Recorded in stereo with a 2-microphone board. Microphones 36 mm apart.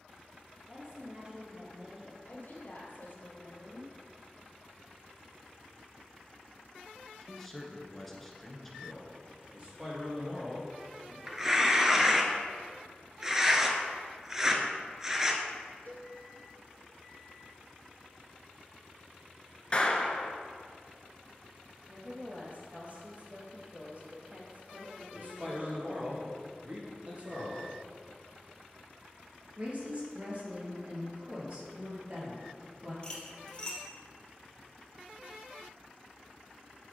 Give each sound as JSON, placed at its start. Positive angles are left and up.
{"t": 0.7, "sound": "a woman speaking", "side_deg": -25, "distance_m": 1.5}
{"t": 2.2, "sound": "a woman speaking", "side_deg": 55, "distance_m": 2.5}
{"t": 7.2, "sound": "a man speaking", "side_deg": 5, "distance_m": 1.1}
{"t": 9.5, "sound": "a man speaking", "side_deg": -30, "distance_m": 2.5}
{"t": 11.3, "sound": "tearing paper", "side_deg": -10, "distance_m": 0.9}
{"t": 15.9, "sound": "a cowbell", "side_deg": 55, "distance_m": 2.0}
{"t": 19.7, "sound": "a clap", "side_deg": 30, "distance_m": 0.9}
{"t": 21.9, "sound": "a woman speaking", "side_deg": -35, "distance_m": 2.0}
{"t": 25.1, "sound": "a man speaking", "side_deg": -45, "distance_m": 2.0}
{"t": 29.6, "sound": "a woman speaking", "side_deg": -40, "distance_m": 2.5}
{"t": 33.0, "sound": "cutlery clinking", "side_deg": 25, "distance_m": 1.8}